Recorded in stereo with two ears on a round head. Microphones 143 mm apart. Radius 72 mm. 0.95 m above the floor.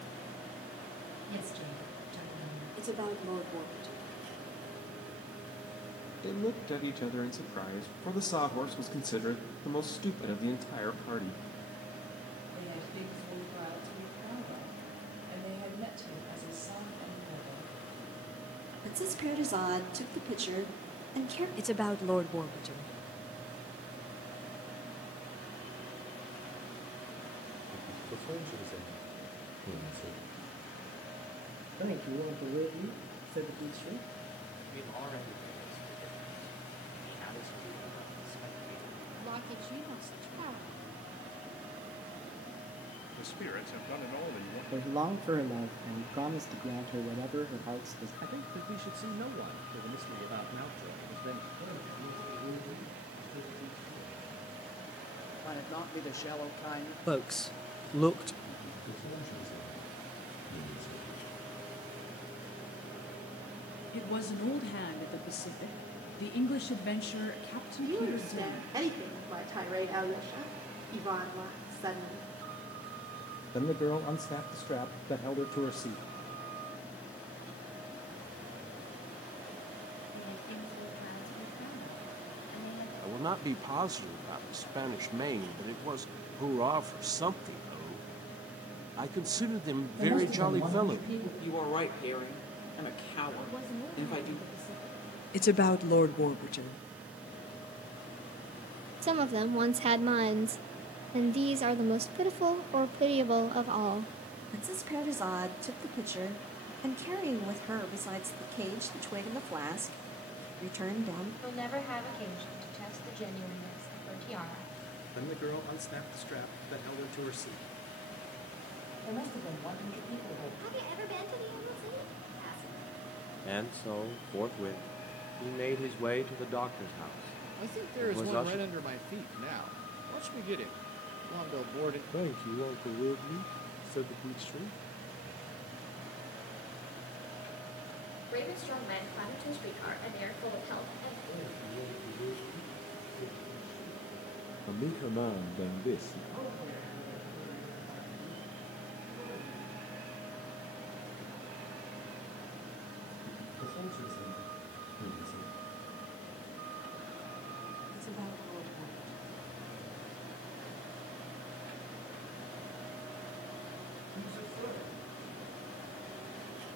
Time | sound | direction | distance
1.3 | a woman speaking | 85° right | 5.5 m
2.8 | a woman speaking | 30° right (ahead or behind) | 3.5 m
6.2 | a man speaking | 25° left (ahead or behind) | 1.5 m
12.5 | a woman speaking | 35° right (ahead or behind) | 6.5 m
18.8 | a woman speaking | 40° right (ahead or behind) | 2 m
21.6 | a woman speaking | 5° left (ahead or behind) | 0.6 m
27.7 | a man speaking | 10° right (ahead or behind) | 3 m
31.8 | a man speaking | 50° right (ahead or behind) | 1.8 m
34.7 | a man speaking | 15° left (ahead or behind) | 6.5 m
39.2 | a woman speaking | 35° right (ahead or behind) | 1.7 m
43.2 | a man speaking | 70° left (ahead or behind) | 1.4 m
44.7 | a man speaking | 25° right (ahead or behind) | 1.3 m
48.2 | a man speaking | 65° right (ahead or behind) | 0.9 m
51.6 | a man speaking | 65° right (ahead or behind) | 7.5 m
55.4 | a man speaking | 20° left (ahead or behind) | 1.8 m
57.1 | a man speaking | 5° left (ahead or behind) | 0.5 m
58.5 | a man speaking | 80° left | 5 m
63.9 | a woman speaking | 70° left (ahead or behind) | 1.6 m
67.8 | a woman speaking | 25° right (ahead or behind) | 3 m
73.5 | a man speaking | 25° left (ahead or behind) | 1.0 m
80.1 | a woman speaking | 85° left | 6.5 m
83.0 | a man speaking | 25° right (ahead or behind) | 0.6 m
90.0 | a woman speaking | 40° right (ahead or behind) | 7.5 m
91.4 | a woman speaking | 35° left (ahead or behind) | 3 m
93.4 | a woman speaking | 5° left (ahead or behind) | 1.1 m
95.3 | a woman speaking | 60° left (ahead or behind) | 0.8 m
99.0 | a woman speaking | 35° right (ahead or behind) | 0.6 m
104.5 | a woman speaking | 15° right (ahead or behind) | 1.5 m
111.4 | a woman speaking | 5° left (ahead or behind) | 5 m
115.2 | a man speaking | 75° left (ahead or behind) | 2 m
119.0 | a woman speaking | 15° left (ahead or behind) | 6 m
120.6 | a woman speaking | 75° right (ahead or behind) | 4 m
123.5 | a man speaking | 10° left (ahead or behind) | 0.7 m
127.6 | a man speaking | 45° right (ahead or behind) | 0.9 m
132.1 | a man speaking | 35° left (ahead or behind) | 0.7 m
138.3 | a woman speaking | 80° left | 4.5 m
141.3 | a man speaking | 55° left (ahead or behind) | 4.5 m
144.7 | a man speaking | 40° left (ahead or behind) | 1.0 m
146.3 | a man speaking | 25° right (ahead or behind) | 8 m
153.2 | a man speaking | 45° left (ahead or behind) | 5.5 m
157.9 | a woman speaking | 20° right (ahead or behind) | 6 m
164.2 | a man speaking | 60° right (ahead or behind) | 5 m